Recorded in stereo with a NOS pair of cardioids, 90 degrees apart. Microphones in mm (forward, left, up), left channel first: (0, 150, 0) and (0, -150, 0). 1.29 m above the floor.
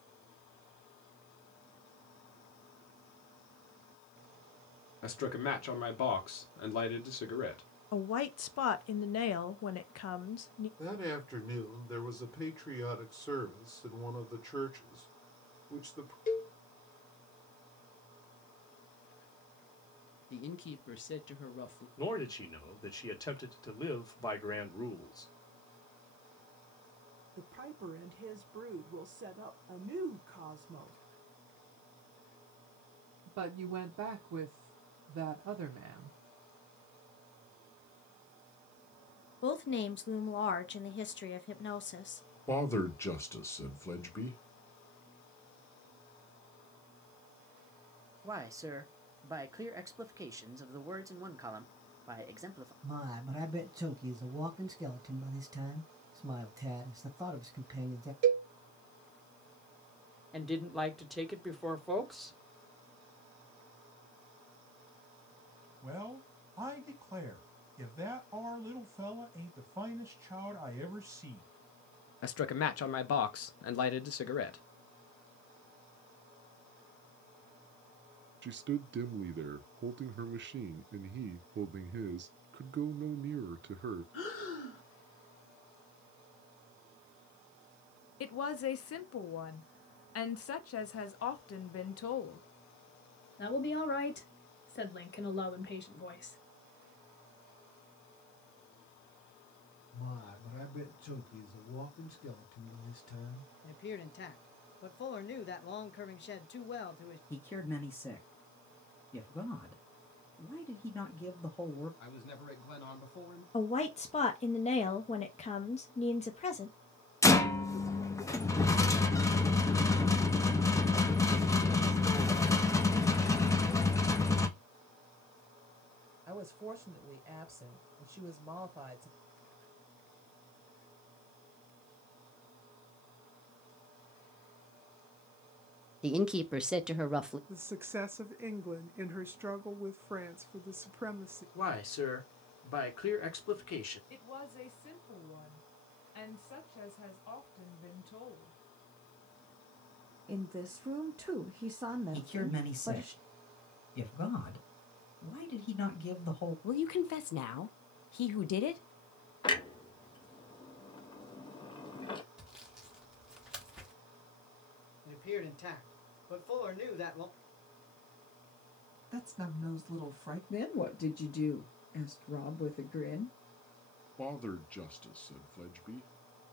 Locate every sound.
5.0 s a man speaking: 60° left, 0.9 m
7.9 s a woman speaking: 55° left, 0.6 m
10.8 s a man speaking: straight ahead, 1.0 m
16.3 s a cowbell: 25° left, 0.7 m
20.3 s a woman speaking: 40° left, 0.6 m
22.0 s a man speaking: 10° left, 0.9 m
27.4 s a woman speaking: 40° right, 0.7 m
33.3 s a woman speaking: 60° right, 0.6 m
39.4 s a woman speaking: 40° left, 0.6 m
42.5 s a man speaking: 10° left, 1.0 m
48.2 s a man speaking: 10° right, 0.7 m
52.8 s a man speaking: 10° right, 1.3 m
58.2 s a cowbell: 55° right, 0.7 m
60.3 s a woman speaking: straight ahead, 0.9 m
65.8 s a man speaking: 10° right, 1.3 m
72.2 s a man speaking: 50° left, 0.6 m
78.4 s a man speaking: 40° right, 0.5 m
84.1 s breathing: 50° left, 1.2 m
88.2 s a woman speaking: 50° left, 0.7 m
93.4 s a woman speaking: 35° left, 1.1 m
99.9 s a man speaking: 70° left, 1.2 m
103.6 s a man speaking: 40° left, 0.6 m
107.3 s a man speaking: 10° left, 0.7 m
112.0 s a man speaking: 70° left, 1.4 m
113.5 s a woman speaking: 20° left, 0.6 m
117.2 s a rattle: 10° left, 0.5 m
126.3 s a woman speaking: 10° right, 1.2 m
136.0 s a woman speaking: 5° right, 0.5 m
137.5 s a woman speaking: 10° right, 0.6 m
141.6 s a man speaking: 60° left, 1.0 m
144.1 s a woman speaking: 70° left, 1.3 m
150.3 s a woman speaking: 10° right, 0.6 m
152.1 s a man speaking: 65° left, 1.3 m
156.6 s a woman speaking: 70° left, 0.6 m
159.4 s a clunk: 15° left, 0.5 m
162.4 s sawing: straight ahead, 0.8 m
165.1 s a man speaking: 70° left, 1.2 m
169.1 s a woman speaking: 10° right, 1.4 m
170.5 s a woman speaking: 35° left, 0.7 m
174.2 s a man speaking: 5° left, 0.7 m